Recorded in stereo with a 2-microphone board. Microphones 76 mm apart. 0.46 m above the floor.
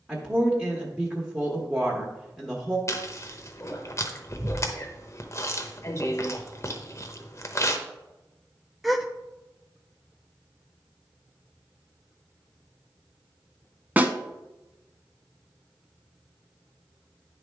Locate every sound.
0.1 s a woman speaking: 5° right (ahead or behind), 0.9 m
2.9 s chewing: 40° left (ahead or behind), 0.7 m
8.8 s a gasp: centre (ahead or behind), 0.6 m
14.0 s a snare drum: 25° right (ahead or behind), 0.5 m